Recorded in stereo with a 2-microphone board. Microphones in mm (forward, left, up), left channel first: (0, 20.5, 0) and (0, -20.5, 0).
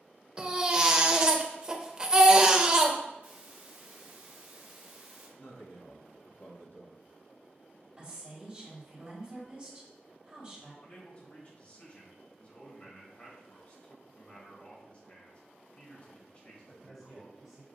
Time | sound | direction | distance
0.4 | a baby crying | 20° right (ahead or behind) | 0.5 m
3.2 | a hiss | 40° right (ahead or behind) | 1.3 m
5.4 | a man speaking | 55° left (ahead or behind) | 1.5 m
8.0 | a woman speaking | 25° right (ahead or behind) | 1.7 m
10.8 | a man speaking | 30° left (ahead or behind) | 1.3 m
16.7 | a man speaking | 5° right (ahead or behind) | 1.9 m